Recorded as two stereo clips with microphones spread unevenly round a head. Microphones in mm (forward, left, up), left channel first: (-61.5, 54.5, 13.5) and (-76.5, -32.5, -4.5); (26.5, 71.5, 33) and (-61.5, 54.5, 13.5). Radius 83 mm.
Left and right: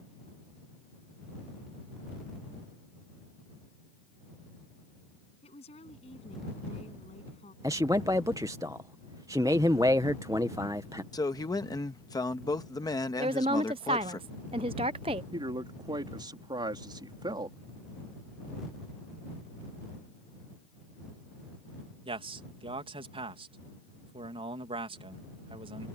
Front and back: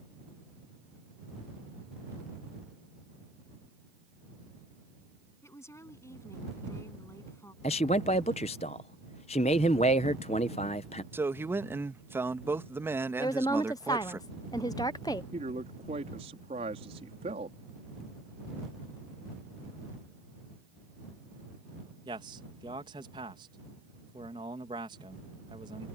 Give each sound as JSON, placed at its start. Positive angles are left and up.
{"t": 5.4, "sound": "a woman speaking", "azimuth_deg": 70}
{"t": 7.6, "sound": "a man speaking", "azimuth_deg": -30}
{"t": 11.1, "sound": "a man speaking", "azimuth_deg": 120}
{"t": 13.2, "sound": "a woman speaking", "azimuth_deg": -55}
{"t": 15.3, "sound": "a man speaking", "azimuth_deg": -140}
{"t": 22.1, "sound": "a man speaking", "azimuth_deg": -115}